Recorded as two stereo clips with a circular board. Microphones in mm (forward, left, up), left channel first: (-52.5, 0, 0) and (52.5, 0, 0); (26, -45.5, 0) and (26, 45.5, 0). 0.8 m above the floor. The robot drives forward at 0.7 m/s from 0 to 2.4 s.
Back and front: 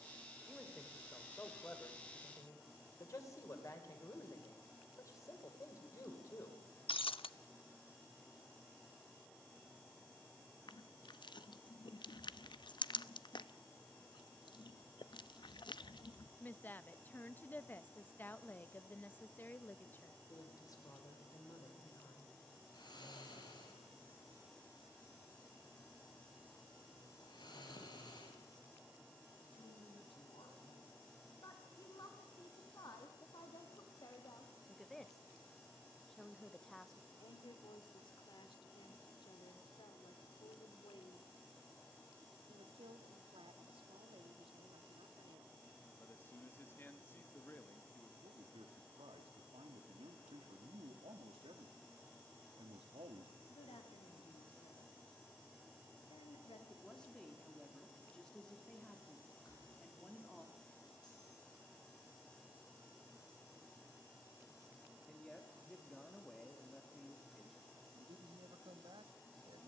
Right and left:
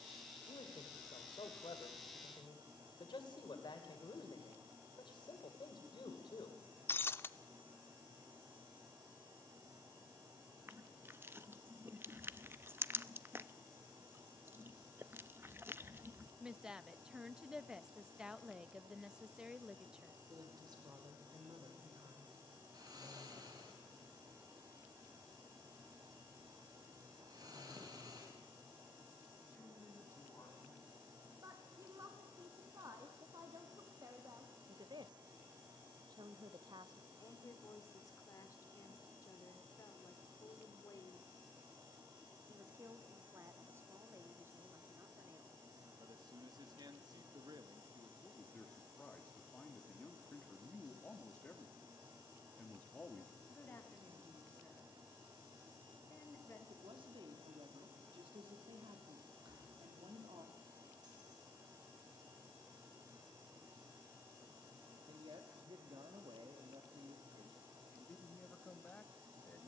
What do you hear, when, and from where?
0.5 s a man speaking: 95° right, 3 m; by 6.6 s 120° right, 3 m
6.9 s breaking glass: 150° right, 0.6 m
10.7 s crushing: 150° left, 0.6 m
16.4 s a woman speaking: 155° left, 0.6 m
20.3 s a woman speaking: 130° left, 3 m
22.7 s snoring: 135° left, 3.5 m
29.5 s a man speaking: 150° right, 5 m
31.4 s a woman speaking: 135° left, 1.6 m
34.7 s a woman speaking: 95° left, 0.8 m
37.1 s a woman speaking: 140° right, 1.8 m
42.5 s a woman speaking: 30° left, 1.1 m
46.0 s a man speaking: 115° left, 1.3 m
48.2 s a man speaking: 15° right, 1.4 m
53.5 s a woman speaking: 155° right, 2.0 m
56.7 s a woman speaking: 100° left, 1.9 m
59.5 s keys jangling: 130° left, 6.5 m
65.1 s a man speaking: 95° left, 1.6 m
67.9 s a man speaking: 20° right, 1.1 m